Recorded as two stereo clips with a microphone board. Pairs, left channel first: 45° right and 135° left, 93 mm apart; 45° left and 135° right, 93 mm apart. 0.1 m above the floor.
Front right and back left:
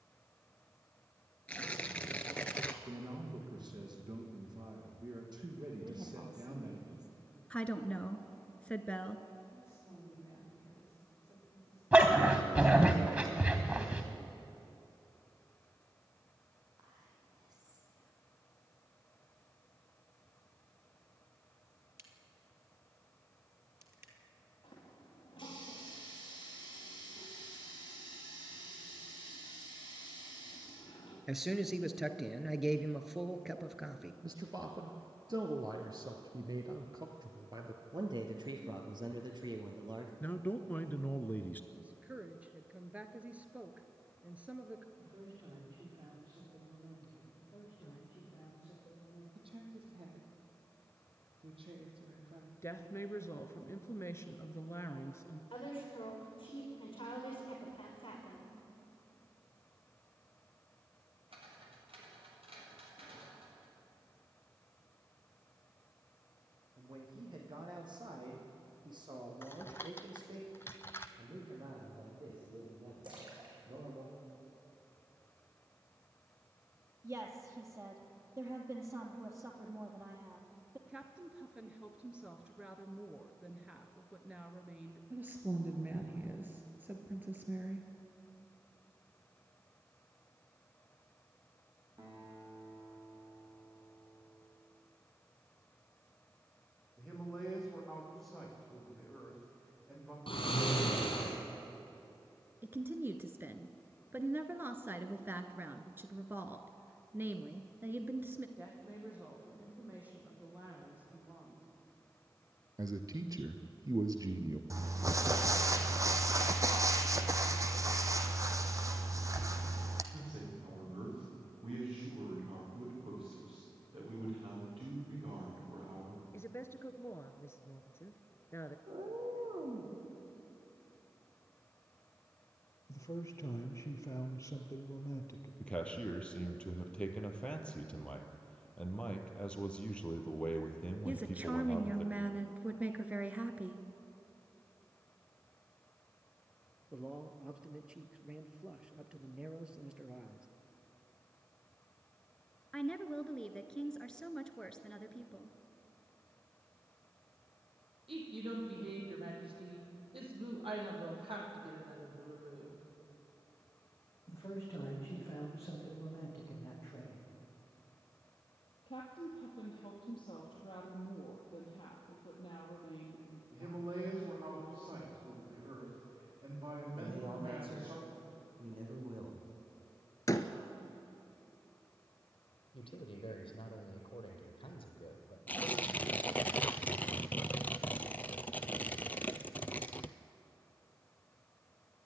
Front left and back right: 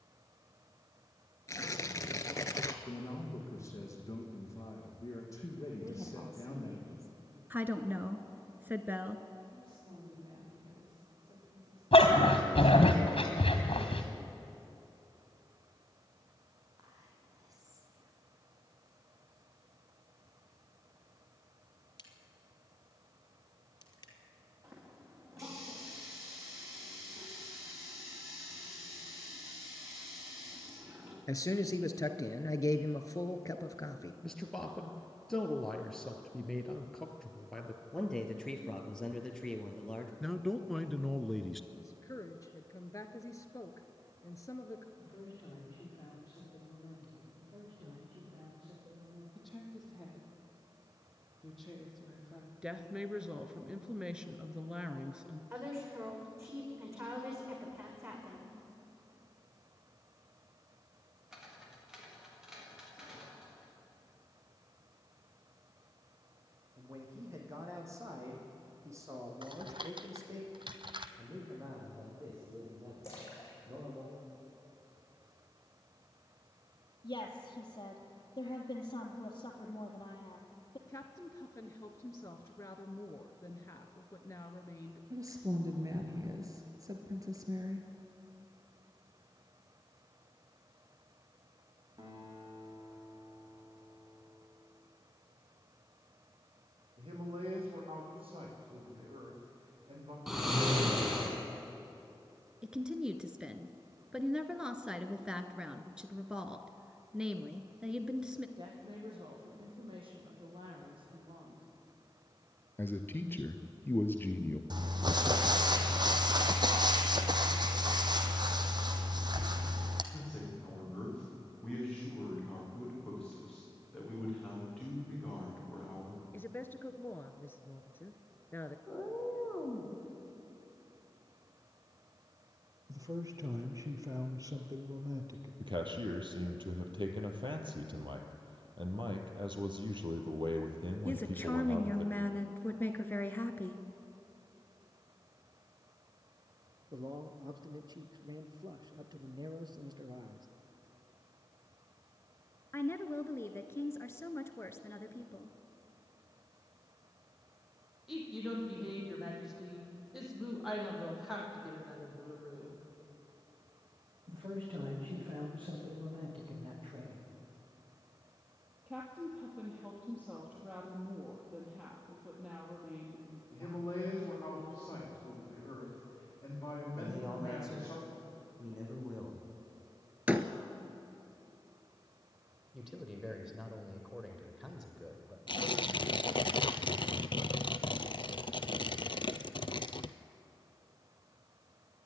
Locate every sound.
1.5 s tearing paper: 20° left, 1.1 m
2.9 s a man speaking: 100° left, 4 m
5.8 s a woman speaking: 170° left, 3.5 m
7.5 s a woman speaking: 105° right, 1.2 m
9.5 s a woman speaking: straight behind, 9 m
11.9 s a dog barking: 60° left, 3 m
16.8 s whispering: 175° left, 4 m
22.0 s a crack: 75° left, 3 m
24.6 s a running tap: 80° right, 5.5 m
31.3 s a man speaking: 50° left, 1.3 m
34.2 s a man speaking: 130° left, 1.7 m
37.9 s a man speaking: 125° left, 2.5 m
40.2 s a man speaking: 40° right, 1.1 m
41.8 s a woman speaking: 70° left, 1.5 m
45.0 s a man speaking: 100° left, 8 m
47.4 s a man speaking: 110° right, 5.5 m
49.4 s a woman speaking: 135° left, 4 m
52.6 s a woman speaking: 65° right, 1.6 m
55.5 s a woman speaking: 75° right, 8 m
61.3 s footsteps: 140° left, 5.5 m
66.8 s a man speaking: 170° left, 4.5 m
69.4 s typing on a keyboard: 110° right, 1.1 m
71.2 s a man speaking: 160° left, 5.5 m
73.0 s a splash: 105° left, 6.5 m
77.0 s a woman speaking: 80° left, 3 m
80.9 s a woman speaking: 65° left, 1.4 m
85.1 s a woman speaking: 165° right, 2 m
92.0 s a guitar: 175° right, 7 m
97.0 s a man speaking: 135° right, 6.5 m
100.3 s snoring: 50° right, 4 m
102.6 s a woman speaking: 155° left, 1.2 m
108.6 s a woman speaking: 155° right, 5 m
112.8 s a man speaking: 105° left, 1.6 m
114.7 s crumpling: 170° right, 1.4 m
120.1 s a man speaking: 125° left, 8.5 m
126.3 s a woman speaking: 5° right, 1.3 m
128.9 s a cat meowing: 130° left, 4 m
132.9 s a man speaking: 95° right, 2.5 m
135.6 s a man speaking: 120° right, 2.5 m
141.1 s a woman speaking: 85° left, 1.3 m
146.9 s a man speaking: 150° right, 1.6 m
152.7 s a woman speaking: 25° left, 1.2 m
158.1 s a woman speaking: 140° left, 5 m
164.3 s a man speaking: 105° right, 8 m
168.9 s a woman speaking: 60° right, 3 m
173.5 s a man speaking: 105° left, 9.5 m
177.0 s a man speaking: 140° left, 5.5 m
180.3 s a door slam: 70° right, 1.2 m
182.7 s a man speaking: 50° right, 3.5 m
185.5 s tearing paper: 25° left, 0.7 m